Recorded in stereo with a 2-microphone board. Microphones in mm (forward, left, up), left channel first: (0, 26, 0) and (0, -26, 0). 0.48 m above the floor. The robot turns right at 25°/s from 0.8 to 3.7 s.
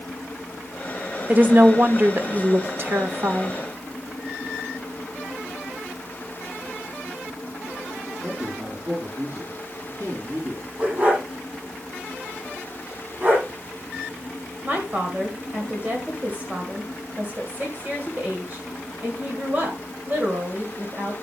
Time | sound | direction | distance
1.3 | a woman speaking | 130° right | 1.1 m
8.2 | a man speaking | 60° right (ahead or behind) | 4.5 m
10.8 | a dog barking | 40° right (ahead or behind) | 7 m
14.6 | a woman speaking | 35° right (ahead or behind) | 2 m